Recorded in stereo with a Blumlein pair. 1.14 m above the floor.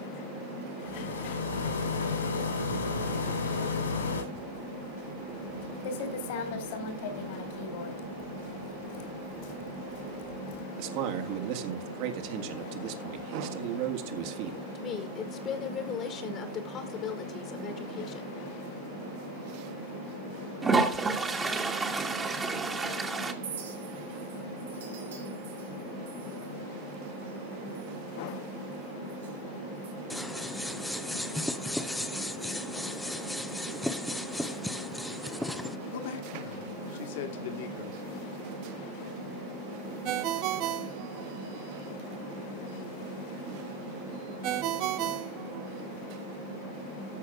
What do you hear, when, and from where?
0.8 s a rattle: 70° left, 3.5 m
4.3 s typing on a keyboard: 55° left, 2.5 m
10.8 s a man speaking: 45° right, 1.8 m
14.8 s a woman speaking: 35° left, 1.8 m
20.6 s a toilet flushing: 15° right, 1.6 m
23.4 s a clink: 65° right, 3 m
30.1 s scissors: 5° left, 0.7 m
35.9 s a man speaking: 55° left, 2.0 m
40.0 s a ringtone: 40° right, 1.0 m